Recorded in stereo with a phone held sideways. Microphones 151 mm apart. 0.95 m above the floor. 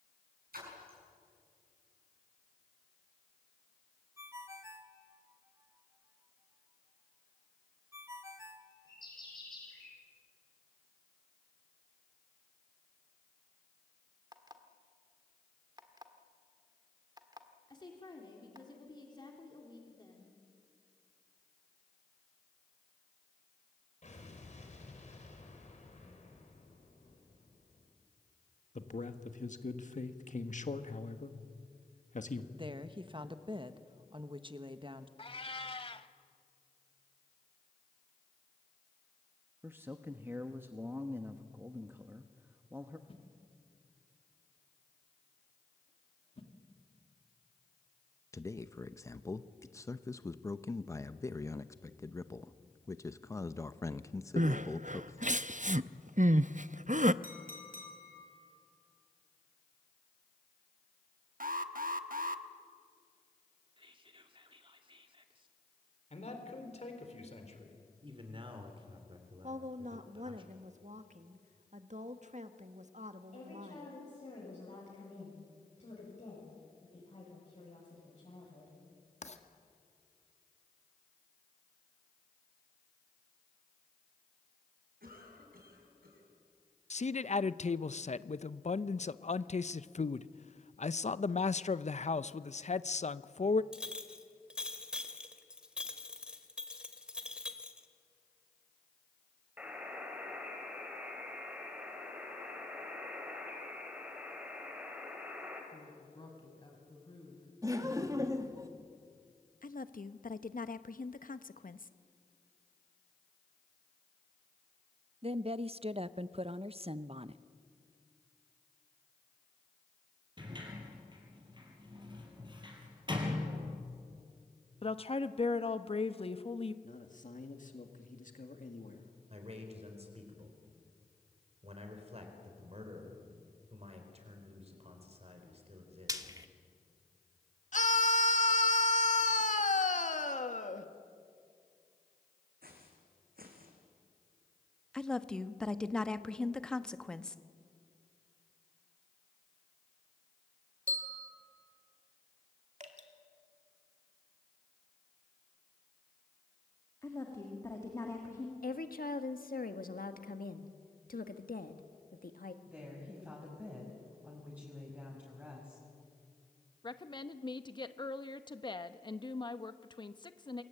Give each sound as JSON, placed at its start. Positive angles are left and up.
{"t": 0.5, "sound": "a splash", "side_deg": -75, "distance_m": 7.0}
{"t": 4.2, "sound": "a ringtone", "side_deg": -20, "distance_m": 1.7}
{"t": 8.8, "sound": "a bird", "side_deg": 30, "distance_m": 7.5}
{"t": 14.3, "sound": "an alarm clock", "side_deg": -25, "distance_m": 1.6}
{"t": 17.7, "sound": "a woman speaking", "side_deg": 30, "distance_m": 3.0}
{"t": 24.0, "sound": "an explosion", "side_deg": 50, "distance_m": 4.0}
{"t": 28.8, "sound": "a man speaking", "side_deg": 55, "distance_m": 1.4}
{"t": 32.5, "sound": "a woman speaking", "side_deg": -35, "distance_m": 1.2}
{"t": 35.2, "sound": "a cat meowing", "side_deg": 40, "distance_m": 0.9}
{"t": 39.6, "sound": "a man speaking", "side_deg": -15, "distance_m": 0.9}
{"t": 43.1, "sound": "a whoosh", "side_deg": 40, "distance_m": 2.5}
{"t": 48.3, "sound": "a man speaking", "side_deg": 20, "distance_m": 0.7}
{"t": 54.4, "sound": "crying", "side_deg": -55, "distance_m": 0.5}
{"t": 57.2, "sound": "a clink", "side_deg": 65, "distance_m": 4.0}
{"t": 61.4, "sound": "an alarm", "side_deg": -65, "distance_m": 1.1}
{"t": 63.8, "sound": "whispering", "side_deg": -35, "distance_m": 2.0}
{"t": 66.1, "sound": "a man speaking", "side_deg": 45, "distance_m": 3.5}
{"t": 68.0, "sound": "a man speaking", "side_deg": -35, "distance_m": 3.5}
{"t": 69.4, "sound": "a woman speaking", "side_deg": -50, "distance_m": 1.4}
{"t": 73.3, "sound": "a woman speaking", "side_deg": 50, "distance_m": 6.0}
{"t": 79.2, "sound": "writing", "side_deg": 45, "distance_m": 1.4}
{"t": 85.0, "sound": "a cough", "side_deg": -80, "distance_m": 7.5}
{"t": 86.9, "sound": "a man speaking", "side_deg": 50, "distance_m": 0.6}
{"t": 93.7, "sound": "a clink", "side_deg": -5, "distance_m": 1.9}
{"t": 99.6, "sound": "a buzzer", "side_deg": -10, "distance_m": 5.0}
{"t": 105.7, "sound": "a woman speaking", "side_deg": 35, "distance_m": 6.0}
{"t": 107.6, "sound": "laughter", "side_deg": -20, "distance_m": 2.0}
{"t": 109.6, "sound": "a woman speaking", "side_deg": 65, "distance_m": 0.9}
{"t": 115.2, "sound": "a woman speaking", "side_deg": -40, "distance_m": 0.6}
{"t": 120.4, "sound": "a sliding door", "side_deg": -30, "distance_m": 4.0}
{"t": 124.8, "sound": "a woman speaking", "side_deg": 40, "distance_m": 1.0}
{"t": 126.8, "sound": "a man speaking", "side_deg": 60, "distance_m": 1.9}
{"t": 129.3, "sound": "a man speaking", "side_deg": -45, "distance_m": 4.5}
{"t": 136.1, "sound": "frying", "side_deg": -25, "distance_m": 1.2}
{"t": 137.7, "sound": "a scream", "side_deg": 55, "distance_m": 1.8}
{"t": 142.6, "sound": "footsteps", "side_deg": -80, "distance_m": 5.0}
{"t": 144.9, "sound": "a woman speaking", "side_deg": 5, "distance_m": 1.0}
{"t": 150.9, "sound": "a bell", "side_deg": -65, "distance_m": 2.5}
{"t": 152.8, "sound": "dripping", "side_deg": -50, "distance_m": 2.5}
{"t": 157.0, "sound": "a woman speaking", "side_deg": 20, "distance_m": 2.5}
{"t": 158.6, "sound": "a woman speaking", "side_deg": 70, "distance_m": 1.4}
{"t": 162.7, "sound": "a woman speaking", "side_deg": -10, "distance_m": 5.0}
{"t": 166.8, "sound": "a woman speaking", "side_deg": 30, "distance_m": 1.0}